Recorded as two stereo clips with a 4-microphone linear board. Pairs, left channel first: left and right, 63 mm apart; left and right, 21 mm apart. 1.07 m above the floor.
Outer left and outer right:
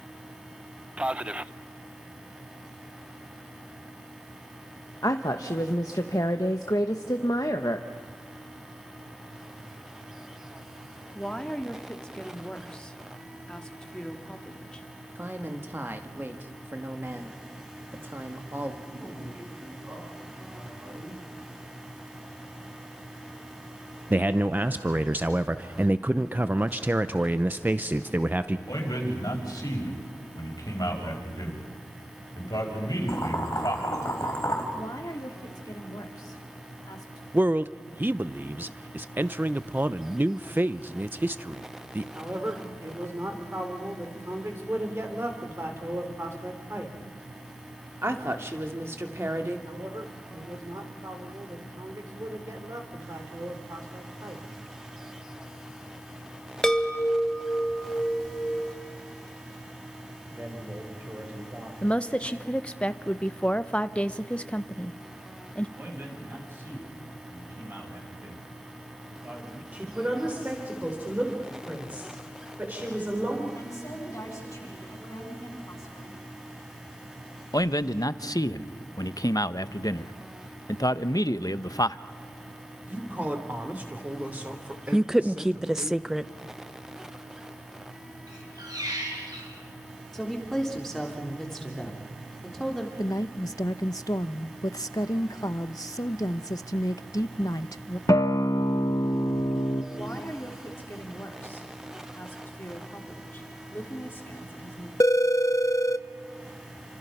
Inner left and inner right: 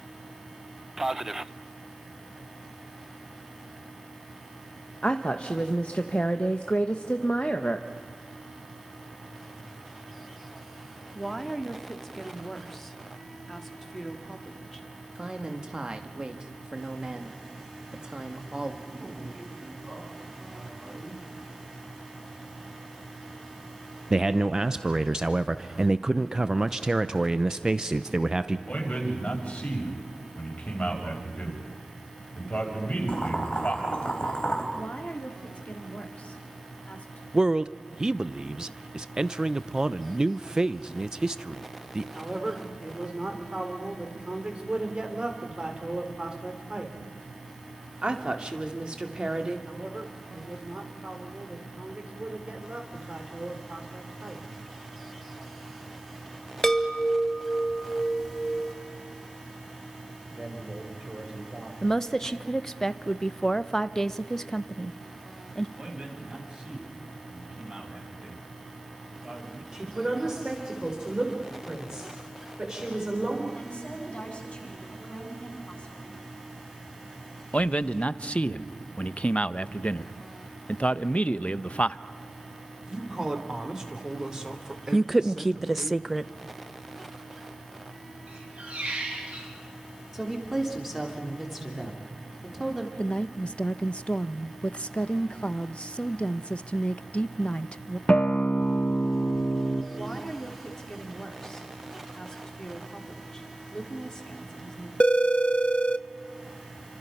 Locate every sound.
1.0 s a man speaking: 20° right (ahead or behind), 0.7 m
5.0 s a woman speaking: 65° left (ahead or behind), 1.1 m
11.2 s a woman speaking: 15° left (ahead or behind), 1.9 m
15.2 s a man speaking: 35° right (ahead or behind), 2.5 m
18.8 s a man speaking: 25° right (ahead or behind), 9 m
24.1 s a man speaking: 30° right (ahead or behind), 0.7 m
28.7 s a man speaking: 75° left (ahead or behind), 5.5 m
33.1 s boiling: 50° left (ahead or behind), 4 m
34.8 s a woman speaking: 75° left (ahead or behind), 3 m
37.3 s a man speaking: 30° right (ahead or behind), 0.7 m
42.1 s a man speaking: 40° right (ahead or behind), 4 m
48.0 s a woman speaking: 40° right (ahead or behind), 2.5 m
49.7 s a man speaking: 60° right (ahead or behind), 3.5 m
56.6 s a chime: 10° left (ahead or behind), 2 m
60.3 s a man speaking: 25° right (ahead or behind), 5 m
61.8 s a woman speaking: 20° left (ahead or behind), 0.9 m
65.8 s a man speaking: 35° right (ahead or behind), 8 m
69.7 s a man speaking: 20° right (ahead or behind), 3.5 m
73.5 s a woman speaking: 55° left (ahead or behind), 10 m
77.5 s a man speaking: 70° left (ahead or behind), 0.8 m
82.9 s a man speaking: 25° right (ahead or behind), 3 m
84.9 s a woman speaking: 10° right (ahead or behind), 0.5 m
88.3 s a squeak: 80° right, 5 m
90.1 s a woman speaking: 5° left (ahead or behind), 3.5 m
93.0 s a woman speaking: 65° left (ahead or behind), 0.8 m
98.1 s a guitar: 60° left (ahead or behind), 1.1 m
99.9 s a woman speaking: 35° left (ahead or behind), 3.5 m
105.0 s a phone ringing: 60° left (ahead or behind), 0.6 m